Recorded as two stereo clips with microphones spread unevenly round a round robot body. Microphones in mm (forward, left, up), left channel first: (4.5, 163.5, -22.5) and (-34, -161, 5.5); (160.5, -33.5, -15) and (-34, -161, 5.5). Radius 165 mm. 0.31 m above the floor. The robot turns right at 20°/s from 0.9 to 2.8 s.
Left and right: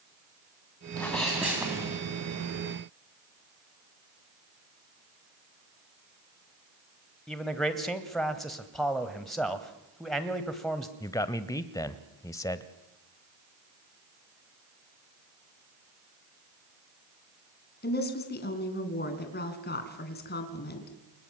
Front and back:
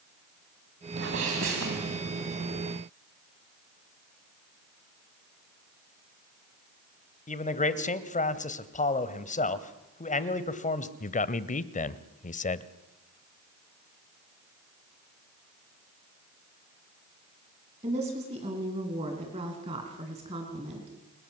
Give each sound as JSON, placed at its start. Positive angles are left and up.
{"t": 1.0, "sound": "a sneeze", "azimuth_deg": 165, "distance_m": 2.5}
{"t": 7.3, "sound": "a man speaking", "azimuth_deg": 0, "distance_m": 1.8}
{"t": 11.0, "sound": "a man speaking", "azimuth_deg": 15, "distance_m": 1.0}
{"t": 17.8, "sound": "a woman speaking", "azimuth_deg": 140, "distance_m": 3.5}